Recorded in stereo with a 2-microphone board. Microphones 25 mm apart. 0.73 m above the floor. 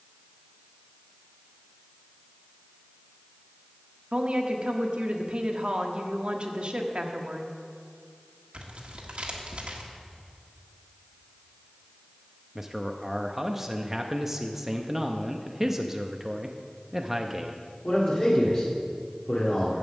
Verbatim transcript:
If only I could come with you to the Painted Hall and give you lunch at the ship afterward. Mister R. Hodgson happened to see the same phenomenon at his observatory at Highgate. What of the figures? Put in Oliver.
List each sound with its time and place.
4.1 s a woman speaking: 50° right (ahead or behind), 1.2 m
8.5 s tearing paper: 55° right (ahead or behind), 1.6 m
12.6 s a man speaking: 15° right (ahead or behind), 0.6 m
17.8 s a man speaking: 45° left (ahead or behind), 2 m